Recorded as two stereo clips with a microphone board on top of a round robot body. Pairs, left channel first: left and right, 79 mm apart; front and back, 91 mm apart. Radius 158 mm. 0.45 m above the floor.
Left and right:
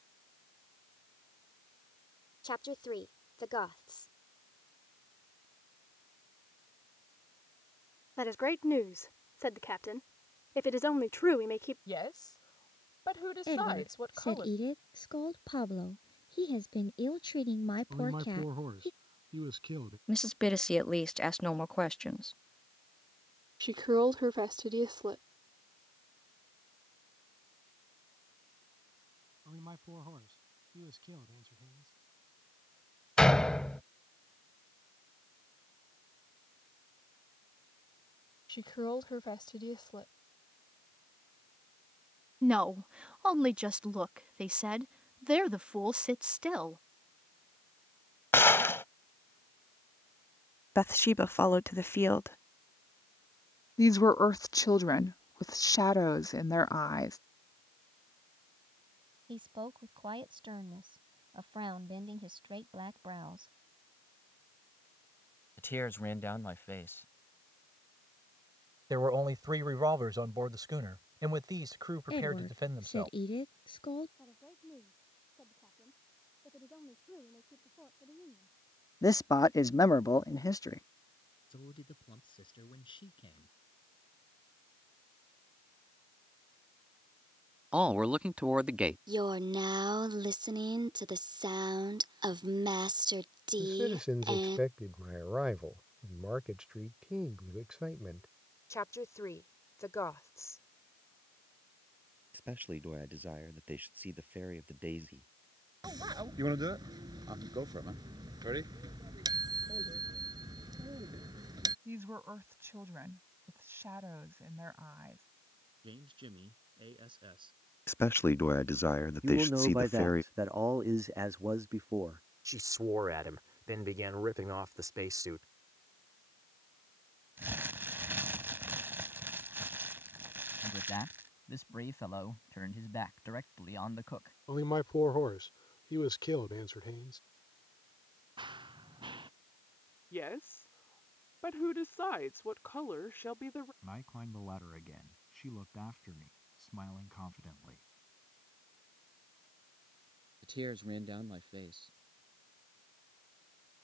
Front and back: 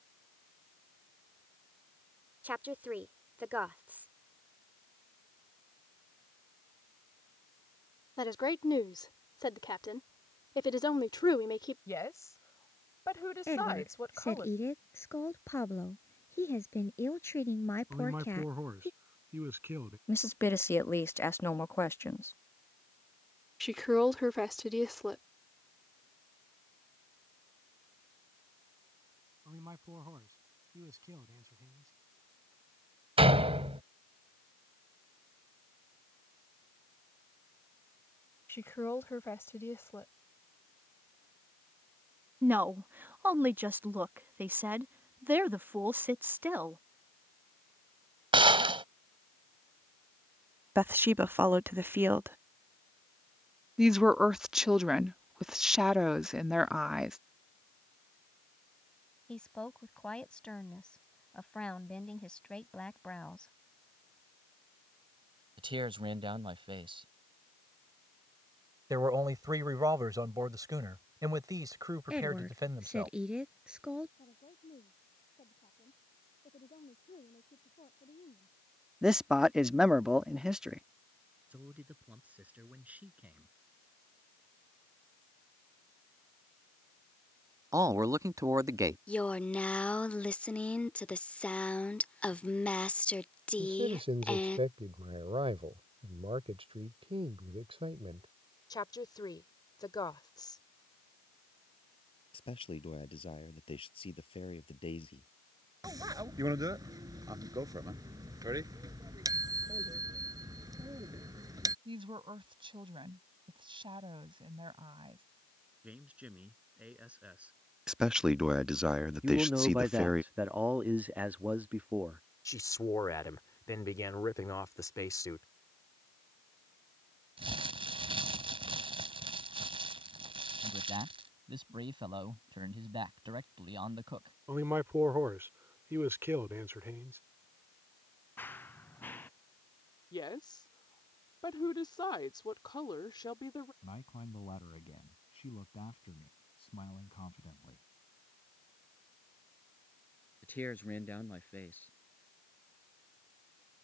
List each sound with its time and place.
2.4 s a woman speaking: 110° left
8.2 s a woman speaking: 35° left
11.9 s a woman speaking: 55° left
13.5 s a woman speaking: 60° left
17.9 s a man speaking: 115° right
20.1 s a woman speaking: 15° left
23.6 s a woman speaking: 90° right
29.4 s a man speaking: 125° right
33.2 s a door slam: 170° left
38.5 s a woman speaking: 65° left
42.4 s a woman speaking: 150° right
48.3 s a gunshot: 150° left
50.8 s a woman speaking: 125° left
53.8 s a woman speaking: 95° left
59.3 s a woman speaking: 80° right
65.6 s a man speaking: 150° left
68.9 s a man speaking: 130° right
72.1 s a woman speaking: 100° left
74.2 s a woman speaking: 10° left
79.0 s a man speaking: 100° left
81.5 s a man speaking: 105° left
87.7 s a man speaking: 160° right
89.1 s a woman speaking: 75° right
93.6 s a man speaking: 170° right
98.7 s a woman speaking: 40° left
102.3 s a man speaking: 20° right
105.8 s a bicycle bell: 130° right
111.8 s a woman speaking: 155° right
115.8 s a man speaking: 105° right
117.9 s a man speaking: 105° left
119.2 s a man speaking: 115° right
122.5 s a man speaking: 50° right
127.4 s crumpling: 155° right
130.6 s a man speaking: 145° left
134.5 s a man speaking: 115° left
138.4 s running footsteps: 70° right
140.1 s a woman speaking: 30° left
143.8 s a man speaking: straight ahead
150.4 s a man speaking: 70° right